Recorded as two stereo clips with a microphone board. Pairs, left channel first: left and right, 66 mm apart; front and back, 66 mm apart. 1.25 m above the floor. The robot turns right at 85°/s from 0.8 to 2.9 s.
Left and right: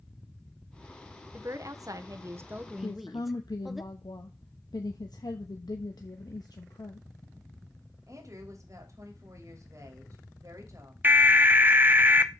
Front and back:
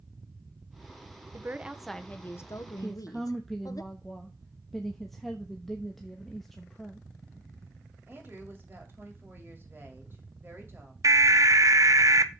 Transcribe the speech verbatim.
The bird outside had used dull green Yes, weeds, come, repeated while the Magua, bending his head with the dignity of an Eastern prince. Andrew was about twenty-four years of age, very tall.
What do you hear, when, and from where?
1.3 s a woman speaking: 135° right, 0.9 m; by 3.8 s straight ahead, 0.9 m
2.8 s a woman speaking: 80° left, 1.0 m; by 7.0 s 85° left, 1.0 m
8.1 s a woman speaking: 125° right, 3 m
11.0 s an alarm: 150° right, 0.7 m